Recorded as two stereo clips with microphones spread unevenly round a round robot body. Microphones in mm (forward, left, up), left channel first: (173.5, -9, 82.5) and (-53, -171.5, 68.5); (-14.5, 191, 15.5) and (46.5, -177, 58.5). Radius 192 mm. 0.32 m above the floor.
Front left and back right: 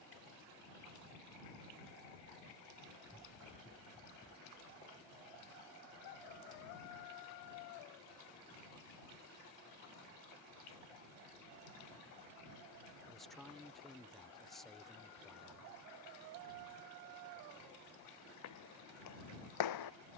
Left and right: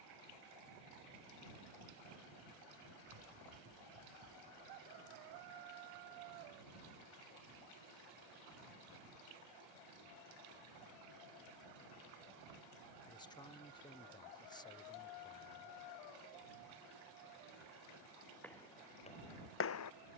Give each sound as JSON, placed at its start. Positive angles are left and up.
{"t": 3.1, "sound": "running footsteps", "azimuth_deg": -60}
{"t": 13.1, "sound": "a man speaking", "azimuth_deg": 130}
{"t": 18.4, "sound": "footsteps", "azimuth_deg": 10}